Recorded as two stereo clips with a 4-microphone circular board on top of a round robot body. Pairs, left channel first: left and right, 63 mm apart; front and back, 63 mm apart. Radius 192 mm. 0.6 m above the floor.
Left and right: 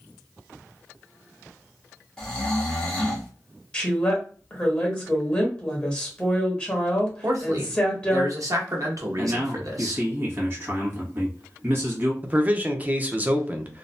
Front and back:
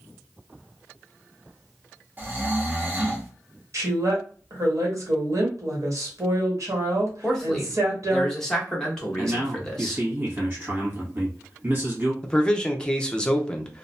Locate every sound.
2.2 s snoring: 160° left, 1.3 m
3.7 s a woman speaking: 155° left, 1.4 m
7.2 s a man speaking: 80° right, 1.2 m
9.2 s a man speaking: 135° right, 1.5 m
12.2 s a man speaking: 55° right, 0.8 m